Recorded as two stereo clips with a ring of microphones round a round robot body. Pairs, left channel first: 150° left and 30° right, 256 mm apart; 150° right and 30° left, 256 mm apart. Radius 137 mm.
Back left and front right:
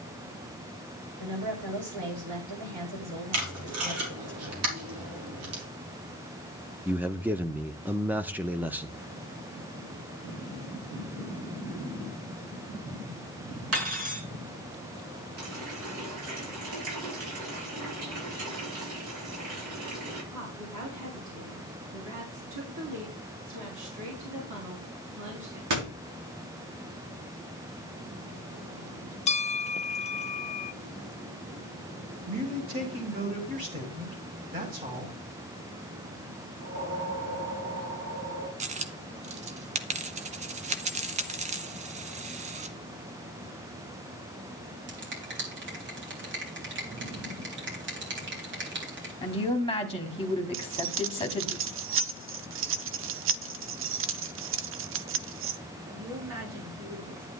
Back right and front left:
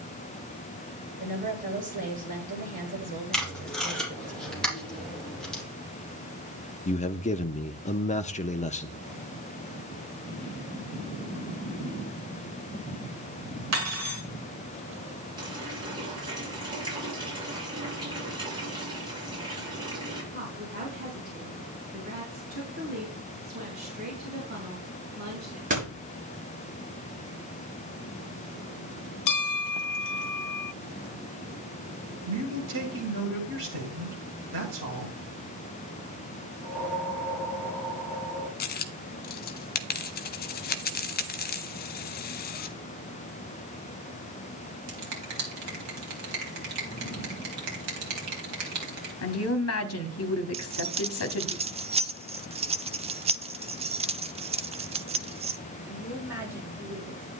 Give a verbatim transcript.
The number of fellow slaves left in the hands of his old master was fifteen. You have given me a masterly lesson. Without hesitating, the rats took the leap, swam straight to the funnel, plunged in. Merely taking note of your statement, that's all. And do you imagine he would have accepted such a... Do you imagine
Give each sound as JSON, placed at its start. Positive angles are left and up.
{"t": 1.2, "sound": "a woman speaking", "azimuth_deg": -30, "distance_m": 10.0}
{"t": 3.3, "sound": "tape being pulled", "azimuth_deg": -65, "distance_m": 4.0}
{"t": 6.8, "sound": "a man speaking", "azimuth_deg": -110, "distance_m": 0.8}
{"t": 13.7, "sound": "cutlery clinking", "azimuth_deg": 5, "distance_m": 4.0}
{"t": 15.4, "sound": "a running tap", "azimuth_deg": -45, "distance_m": 7.5}
{"t": 20.3, "sound": "a woman speaking", "azimuth_deg": -25, "distance_m": 5.0}
{"t": 25.7, "sound": "a door slam", "azimuth_deg": -30, "distance_m": 8.0}
{"t": 29.3, "sound": "a bell", "azimuth_deg": -145, "distance_m": 0.6}
{"t": 32.3, "sound": "a man speaking", "azimuth_deg": 25, "distance_m": 6.0}
{"t": 36.6, "sound": "a whoosh", "azimuth_deg": -60, "distance_m": 6.0}
{"t": 38.6, "sound": "a dropped coin", "azimuth_deg": -95, "distance_m": 0.8}
{"t": 44.9, "sound": "a finger snap", "azimuth_deg": 15, "distance_m": 4.0}
{"t": 49.2, "sound": "a woman speaking", "azimuth_deg": -135, "distance_m": 1.6}
{"t": 50.5, "sound": "keys jangling", "azimuth_deg": -30, "distance_m": 0.6}
{"t": 55.9, "sound": "a woman speaking", "azimuth_deg": -50, "distance_m": 7.0}